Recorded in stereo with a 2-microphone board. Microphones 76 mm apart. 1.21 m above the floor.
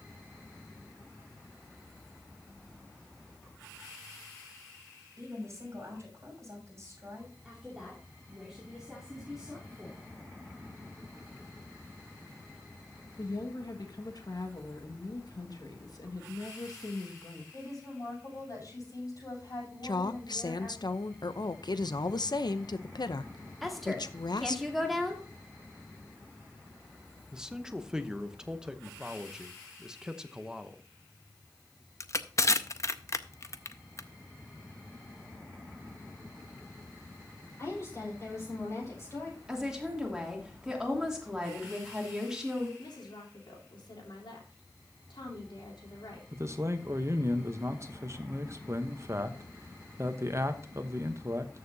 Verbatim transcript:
Even the single-outer cloak was often striped. After that, where should the assassins be sought for? The younger had become a traveler in many countries and had never seen England. It is remarkable that she seems to have had chalk, sandstone, or oak. It is all the same to the Pittock. Esther, can't you go down? The central figure of Toltec mythology is Quetzalcoatl. I understand that there was some romantic story. As I turned away, they almost collided with Hideyoshi. Missus Rockerbilt will sit at my left, Tommy Dare to the right. But this link or union does not sufficiently explain the fact that the act of the intellect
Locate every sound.
5.2 s a woman speaking: 35° right (ahead or behind), 6 m
7.5 s a woman speaking: 5° right (ahead or behind), 2.5 m
13.2 s a woman speaking: 60° left (ahead or behind), 1.7 m
17.5 s a woman speaking: 50° left (ahead or behind), 7.5 m
19.8 s a woman speaking: 70° left (ahead or behind), 0.7 m
23.6 s a woman speaking: centre (ahead or behind), 2 m
27.3 s a man speaking: 10° right (ahead or behind), 0.8 m
32.0 s crushing: 40° left (ahead or behind), 0.6 m
37.6 s a woman speaking: 35° left (ahead or behind), 5.5 m
39.5 s a woman speaking: 10° right (ahead or behind), 2.5 m
42.8 s a woman speaking: 85° left, 3.5 m
46.3 s a man speaking: 40° right (ahead or behind), 1.0 m